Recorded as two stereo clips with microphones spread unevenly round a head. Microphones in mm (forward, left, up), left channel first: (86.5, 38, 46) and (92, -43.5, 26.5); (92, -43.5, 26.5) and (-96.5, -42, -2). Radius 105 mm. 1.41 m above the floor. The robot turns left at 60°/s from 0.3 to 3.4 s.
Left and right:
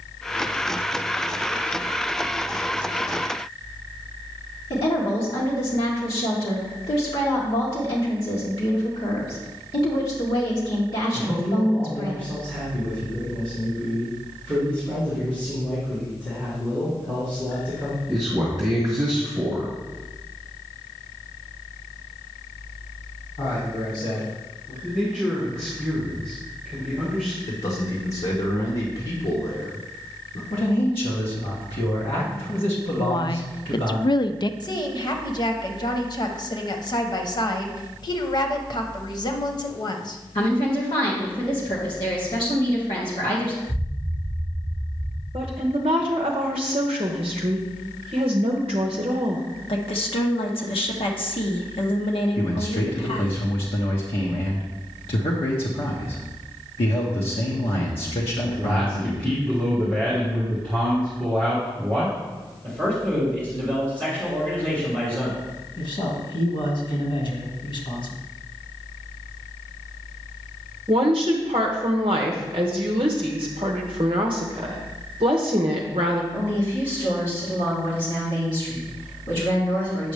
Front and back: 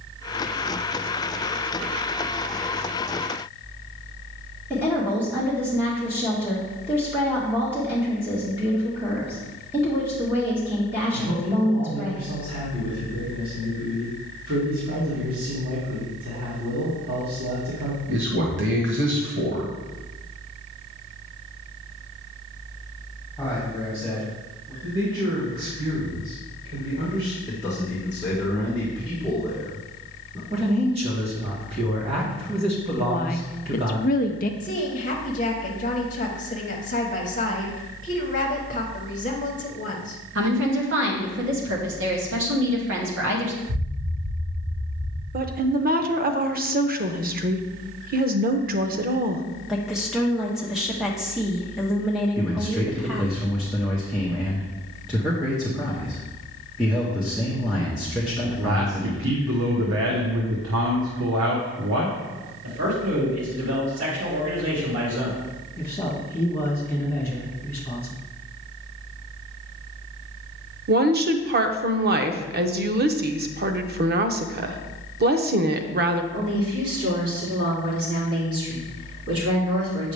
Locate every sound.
4.7 s a woman speaking: 95° left, 1.5 m
11.1 s a man speaking: 165° left, 2.5 m
18.1 s a man speaking: 155° right, 1.6 m
23.4 s a man speaking: 90° left, 3 m
24.8 s a man speaking: 175° right, 2.5 m
27.5 s a man speaking: 85° left, 1.3 m
30.5 s a man speaking: 115° left, 1.3 m
33.0 s a woman speaking: 55° left, 0.5 m
34.6 s a woman speaking: 60° left, 1.1 m
40.4 s a woman speaking: 150° left, 1.5 m
43.7 s an explosion: 150° left, 3 m
45.3 s a woman speaking: 135° right, 0.7 m
49.7 s a woman speaking: 90° left, 0.9 m
52.4 s a man speaking: 95° left, 0.9 m
58.4 s a man speaking: straight behind, 1.1 m
62.6 s a man speaking: 175° left, 3.5 m
65.8 s a man speaking: 80° left, 2 m
70.9 s a woman speaking: 140° right, 0.7 m
76.3 s a woman speaking: 155° left, 3 m